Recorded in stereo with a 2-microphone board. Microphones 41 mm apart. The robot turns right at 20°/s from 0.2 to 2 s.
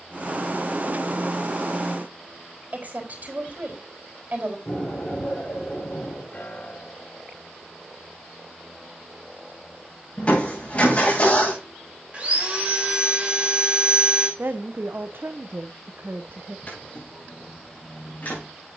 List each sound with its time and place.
2.7 s a woman speaking: 45° right (ahead or behind), 3.5 m
4.7 s an explosion: 40° left (ahead or behind), 4.5 m
6.3 s a piano: 45° left (ahead or behind), 6 m
10.2 s crushing: 35° left (ahead or behind), 6.5 m
12.1 s sawing: 25° right (ahead or behind), 5 m
14.4 s a woman speaking: 60° right (ahead or behind), 0.6 m
16.7 s footsteps: 35° left (ahead or behind), 6.5 m; by 18.4 s 45° left (ahead or behind), 4.5 m